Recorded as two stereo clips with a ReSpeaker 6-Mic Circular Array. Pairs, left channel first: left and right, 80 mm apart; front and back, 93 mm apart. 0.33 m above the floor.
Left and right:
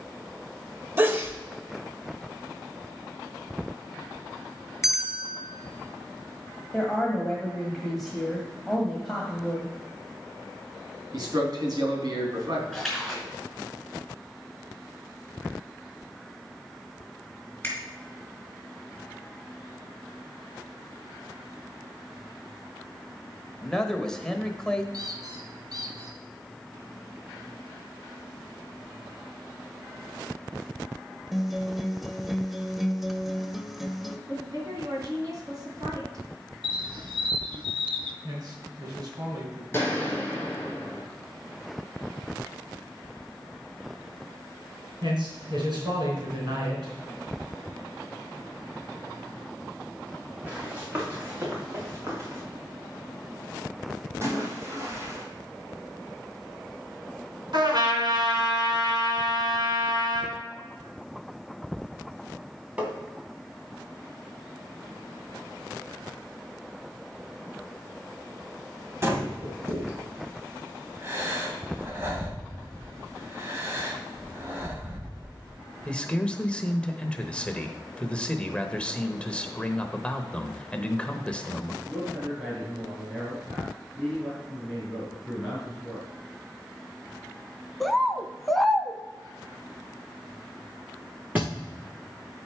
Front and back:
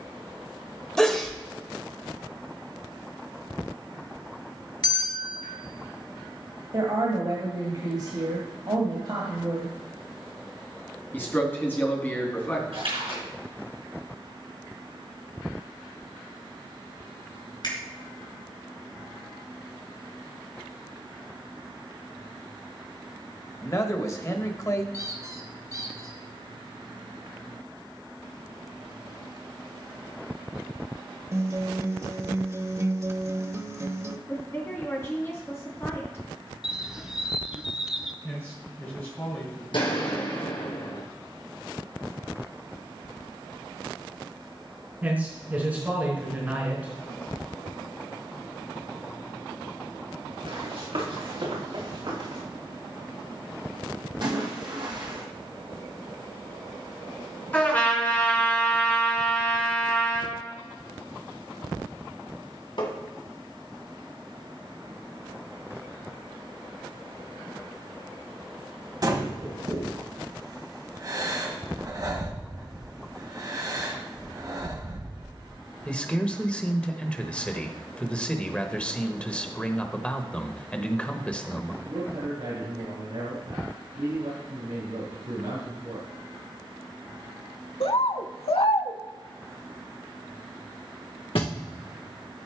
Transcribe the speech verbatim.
There are no evergreen trees here, only cottonwood. He stroked his yellow beard reflectively. Another was Henry Clayton. With vigor, your genius will supply it. Yes, it is folly. Hence, it is folly to deny it. They scarcely seemed to enter the city, for the city rather seemed to spring up about them and encompass them. Will Hunter guided him along a narrow path, leading up from the main road through a mountain forest.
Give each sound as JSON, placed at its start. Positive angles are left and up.
{"t": 1.0, "sound": "a sneeze", "azimuth_deg": -75, "distance_m": 1.3}
{"t": 4.8, "sound": "a bell", "azimuth_deg": 35, "distance_m": 2.0}
{"t": 6.7, "sound": "a woman speaking", "azimuth_deg": 175, "distance_m": 1.6}
{"t": 11.1, "sound": "a man speaking", "azimuth_deg": -65, "distance_m": 3.0}
{"t": 12.7, "sound": "a splash", "azimuth_deg": 180, "distance_m": 4.5}
{"t": 17.6, "sound": "a finger snap", "azimuth_deg": 25, "distance_m": 3.0}
{"t": 23.6, "sound": "a man speaking", "azimuth_deg": 15, "distance_m": 1.2}
{"t": 24.9, "sound": "a squeak", "azimuth_deg": -125, "distance_m": 1.1}
{"t": 31.3, "sound": "a guitar", "azimuth_deg": -175, "distance_m": 0.6}
{"t": 34.3, "sound": "a woman speaking", "azimuth_deg": -60, "distance_m": 3.0}
{"t": 36.6, "sound": "a squeak", "azimuth_deg": -95, "distance_m": 0.6}
{"t": 38.2, "sound": "a man speaking", "azimuth_deg": -65, "distance_m": 2.5}
{"t": 39.7, "sound": "a gunshot", "azimuth_deg": 25, "distance_m": 3.5}
{"t": 45.0, "sound": "a man speaking", "azimuth_deg": -110, "distance_m": 3.5}
{"t": 50.5, "sound": "running footsteps", "azimuth_deg": -160, "distance_m": 4.5}
{"t": 54.2, "sound": "a splash", "azimuth_deg": -150, "distance_m": 3.0}
{"t": 57.5, "sound": "a trumpet", "azimuth_deg": -70, "distance_m": 3.0}
{"t": 62.8, "sound": "tapping", "azimuth_deg": -20, "distance_m": 2.0}
{"t": 69.0, "sound": "breathing", "azimuth_deg": -145, "distance_m": 2.0}
{"t": 75.8, "sound": "a man speaking", "azimuth_deg": 50, "distance_m": 0.9}
{"t": 81.8, "sound": "a man speaking", "azimuth_deg": 180, "distance_m": 5.0}
{"t": 87.8, "sound": "a bird", "azimuth_deg": 0, "distance_m": 0.6}
{"t": 91.3, "sound": "a thud", "azimuth_deg": -20, "distance_m": 2.5}